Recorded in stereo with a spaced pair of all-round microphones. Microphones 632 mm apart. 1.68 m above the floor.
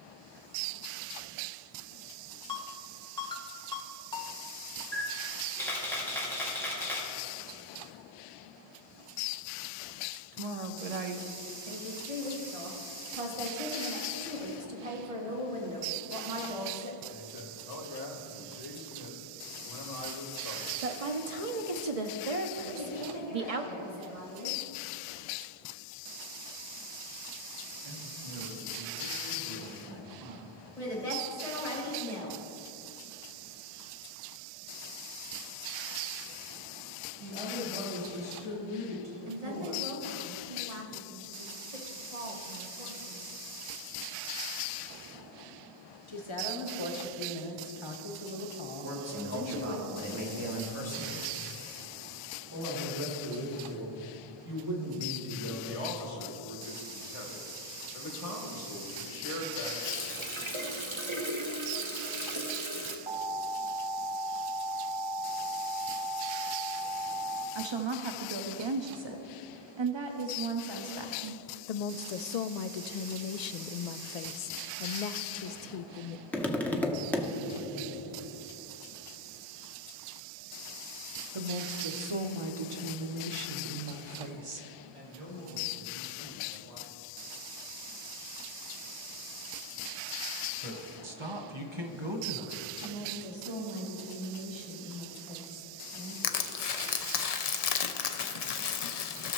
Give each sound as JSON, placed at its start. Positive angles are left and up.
{"t": 2.5, "sound": "a ringtone", "side_deg": 5, "distance_m": 1.2}
{"t": 4.9, "sound": "a camera shutter", "side_deg": 5, "distance_m": 1.9}
{"t": 10.3, "sound": "a woman speaking", "side_deg": -70, "distance_m": 0.9}
{"t": 11.7, "sound": "a woman speaking", "side_deg": -60, "distance_m": 1.8}
{"t": 17.1, "sound": "a man speaking", "side_deg": 80, "distance_m": 1.9}
{"t": 20.8, "sound": "a woman speaking", "side_deg": -65, "distance_m": 0.7}
{"t": 22.7, "sound": "a woman speaking", "side_deg": -85, "distance_m": 3.5}
{"t": 27.8, "sound": "a man speaking", "side_deg": -70, "distance_m": 2.0}
{"t": 30.8, "sound": "a woman speaking", "side_deg": 70, "distance_m": 3.5}
{"t": 37.2, "sound": "a woman speaking", "side_deg": -85, "distance_m": 3.5}
{"t": 39.3, "sound": "a woman speaking", "side_deg": -75, "distance_m": 1.4}
{"t": 46.1, "sound": "a woman speaking", "side_deg": 50, "distance_m": 1.3}
{"t": 48.8, "sound": "a man speaking", "side_deg": -25, "distance_m": 2.5}
{"t": 52.5, "sound": "a man speaking", "side_deg": -40, "distance_m": 3.0}
{"t": 55.6, "sound": "a man speaking", "side_deg": 60, "distance_m": 1.8}
{"t": 59.8, "sound": "a running tap", "side_deg": -50, "distance_m": 1.0}
{"t": 63.1, "sound": "an alarm", "side_deg": -60, "distance_m": 1.4}
{"t": 67.5, "sound": "a woman speaking", "side_deg": -45, "distance_m": 0.6}
{"t": 71.7, "sound": "a woman speaking", "side_deg": 90, "distance_m": 0.6}
{"t": 76.3, "sound": "tapping", "side_deg": 5, "distance_m": 0.8}
{"t": 81.3, "sound": "a woman speaking", "side_deg": -50, "distance_m": 0.8}
{"t": 84.9, "sound": "a man speaking", "side_deg": -70, "distance_m": 2.0}
{"t": 90.6, "sound": "a man speaking", "side_deg": -45, "distance_m": 1.1}
{"t": 92.8, "sound": "a woman speaking", "side_deg": -45, "distance_m": 3.0}
{"t": 96.2, "sound": "crushing", "side_deg": 70, "distance_m": 0.7}